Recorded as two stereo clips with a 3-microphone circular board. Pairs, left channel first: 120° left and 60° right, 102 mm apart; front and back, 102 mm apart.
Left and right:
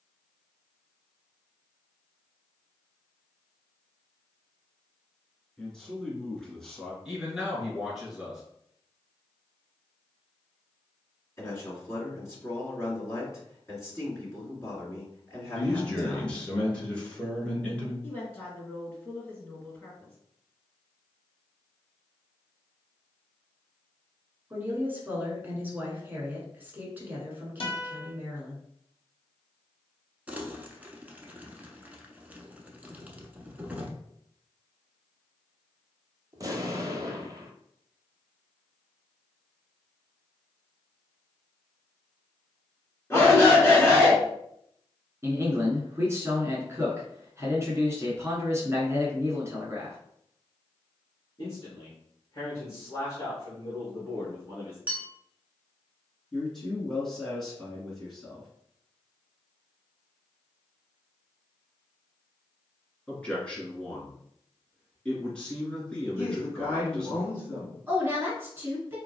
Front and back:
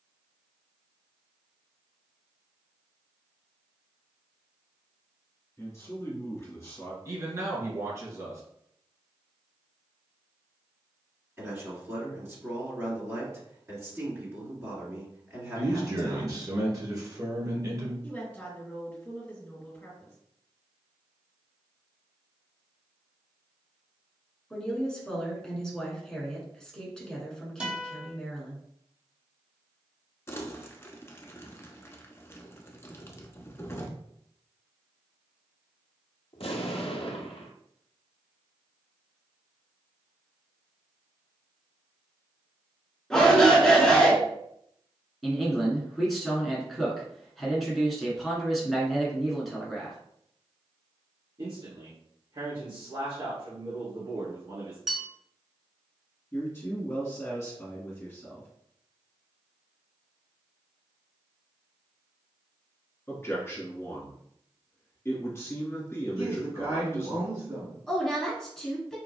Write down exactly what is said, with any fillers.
Even now, he watches us. And I shall flutter and sprawl around the light and sting people who bother me and have a These happy journeys time. cemented a firm and intimate. He went down the road full of his noble purpose. Cornelius Fuller and his wife Harriet escaped together from Kent County, Maryland. In England, Wheatstone and Cooke had introduced a ponderous magnetic needle telegraph. Instantly, Harrington slashed out for the middle of the board with one of his. You're too well satisfied with yourself. Objection one. It would seem that the image He's of the guy God who does owns them. Oh, now that's too bad.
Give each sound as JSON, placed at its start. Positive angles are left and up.
{"t": 5.6, "sound": "a man speaking", "azimuth_deg": 35, "distance_m": 1.4}
{"t": 7.0, "sound": "a man speaking", "azimuth_deg": -145, "distance_m": 1.6}
{"t": 11.4, "sound": "a man speaking", "azimuth_deg": 150, "distance_m": 1.9}
{"t": 15.5, "sound": "a man speaking", "azimuth_deg": -170, "distance_m": 1.3}
{"t": 18.0, "sound": "a woman speaking", "azimuth_deg": 65, "distance_m": 1.9}
{"t": 24.5, "sound": "a woman speaking", "azimuth_deg": -70, "distance_m": 1.1}
{"t": 27.6, "sound": "a guitar", "azimuth_deg": 100, "distance_m": 1.3}
{"t": 30.3, "sound": "crumpling", "azimuth_deg": -5, "distance_m": 0.6}
{"t": 36.3, "sound": "an explosion", "azimuth_deg": -5, "distance_m": 0.7}
{"t": 43.1, "sound": "a shout", "azimuth_deg": 75, "distance_m": 1.5}
{"t": 45.2, "sound": "a man speaking", "azimuth_deg": -90, "distance_m": 1.3}
{"t": 51.4, "sound": "a man speaking", "azimuth_deg": 155, "distance_m": 1.8}
{"t": 54.9, "sound": "a bell", "azimuth_deg": -95, "distance_m": 1.0}
{"t": 56.3, "sound": "a man speaking", "azimuth_deg": 35, "distance_m": 1.5}
{"t": 63.1, "sound": "a man speaking", "azimuth_deg": 45, "distance_m": 1.5}
{"t": 66.2, "sound": "a woman speaking", "azimuth_deg": 165, "distance_m": 1.8}
{"t": 67.9, "sound": "a woman speaking", "azimuth_deg": -75, "distance_m": 1.4}